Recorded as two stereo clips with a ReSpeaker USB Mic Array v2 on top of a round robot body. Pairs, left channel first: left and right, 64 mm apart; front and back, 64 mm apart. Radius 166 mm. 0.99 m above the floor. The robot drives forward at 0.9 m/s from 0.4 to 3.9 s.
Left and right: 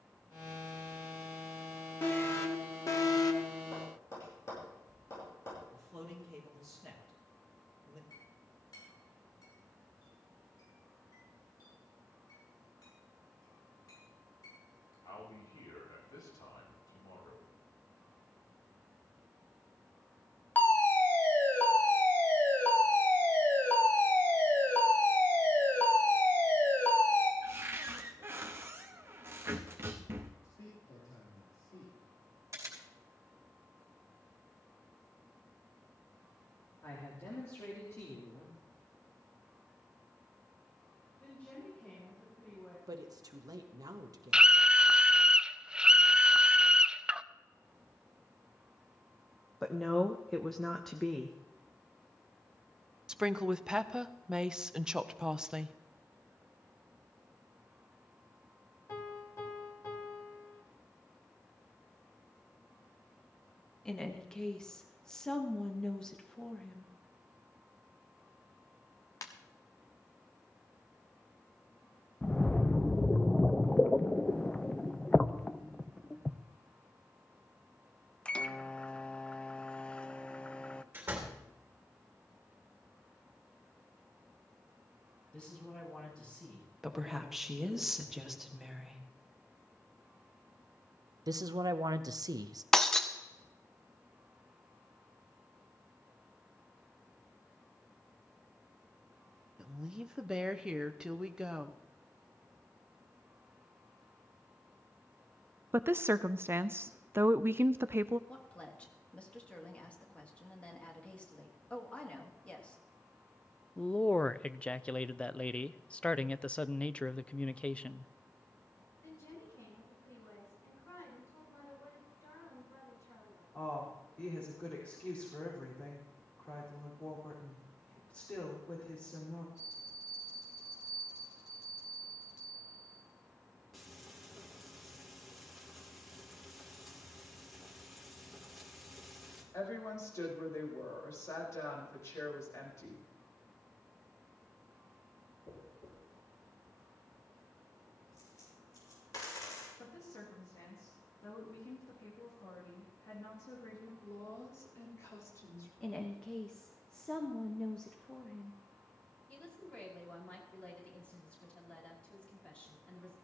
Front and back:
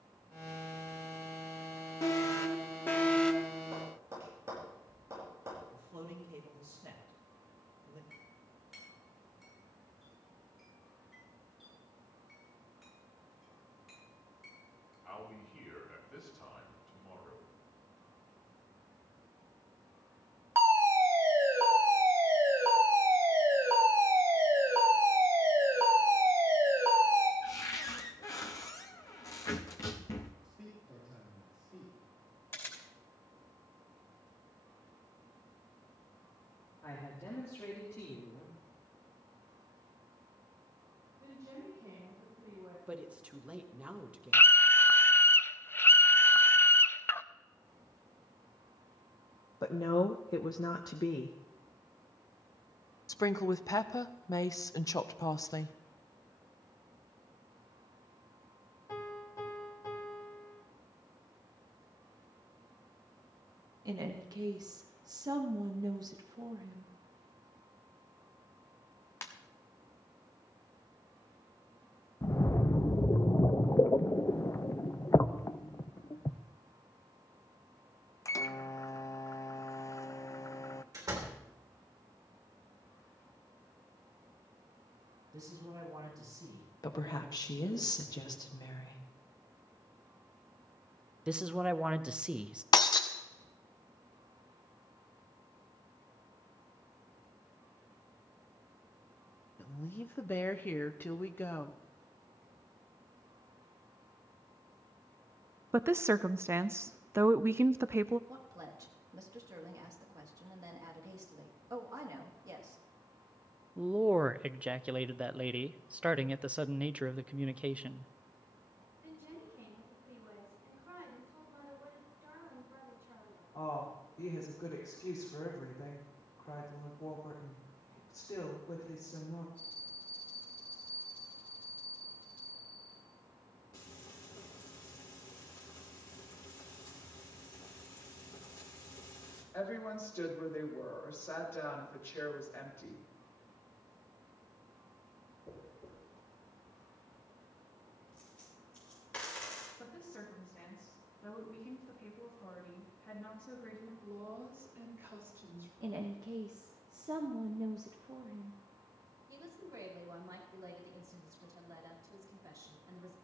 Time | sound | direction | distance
2.0 | an alarm | 35° left | 1.7 m
3.7 | tapping | 135° left | 9.5 m
5.7 | a man speaking | 175° right | 2.5 m
8.1 | a clink | 95° left | 8 m
15.0 | a man speaking | 90° left | 9 m
20.6 | a fire alarm | 145° left | 3.5 m
27.4 | a cupboard door | 35° right | 0.7 m
30.4 | a man speaking | 105° left | 3.5 m
32.5 | a camera shutter | 50° right | 2.5 m
36.8 | a man speaking | 45° left | 3.5 m
41.2 | a woman speaking | 155° left | 5 m
42.9 | a woman speaking | 110° right | 1.3 m
44.3 | a scream | 25° right | 0.6 m
49.6 | a woman speaking | 5° left | 0.7 m
53.1 | a woman speaking | 15° right | 0.8 m
58.9 | a piano | 45° left | 1.1 m
63.9 | a woman speaking | 170° left | 1.3 m
69.2 | a ringtone | 50° left | 0.8 m
72.2 | a splash | 15° left | 0.8 m
78.2 | a microwave | 20° left | 0.7 m
80.9 | a door slam | 150° right | 2.5 m
85.3 | a man speaking | 165° left | 7 m
86.8 | a woman speaking | 5° right | 1.7 m
91.3 | a man speaking | 105° right | 0.8 m
92.7 | breaking glass | 5° left | 0.6 m
99.6 | a woman speaking | 20° right | 0.9 m
105.7 | a woman speaking | 135° right | 0.5 m
108.3 | a woman speaking | 160° left | 3 m
113.8 | a man speaking | 135° left | 0.6 m
119.0 | a woman speaking | 130° left | 9 m
123.5 | a woman speaking | 25° left | 4.5 m
129.6 | a bell | 65° left | 6.5 m
133.7 | frying | straight ahead | 3 m
139.5 | a woman speaking | 50° left | 5 m
145.5 | a dropped coin | 70° left | 6.5 m
149.8 | a woman speaking | 70° left | 3.5 m
154.0 | a woman speaking | 130° left | 5 m
155.8 | a woman speaking | 165° left | 1.3 m
159.3 | a woman speaking | 160° left | 5.5 m